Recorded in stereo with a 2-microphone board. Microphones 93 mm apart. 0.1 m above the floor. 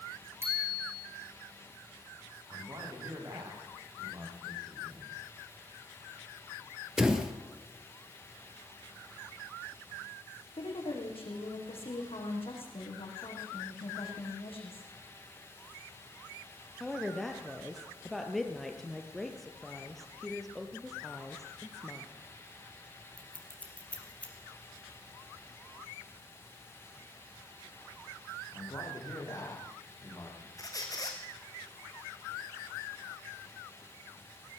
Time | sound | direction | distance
0.4 | a bicycle bell | 30° right (ahead or behind) | 5 m
2.5 | a man speaking | 35° right (ahead or behind) | 8.5 m
7.0 | a door slam | 5° right (ahead or behind) | 1.6 m
10.6 | a woman speaking | 75° left (ahead or behind) | 5.5 m
16.8 | a woman speaking | 5° left (ahead or behind) | 2.5 m
23.2 | scissors | 10° left (ahead or behind) | 3.5 m
28.5 | a man speaking | 35° left (ahead or behind) | 5 m
30.6 | a squeak | 40° left (ahead or behind) | 2.5 m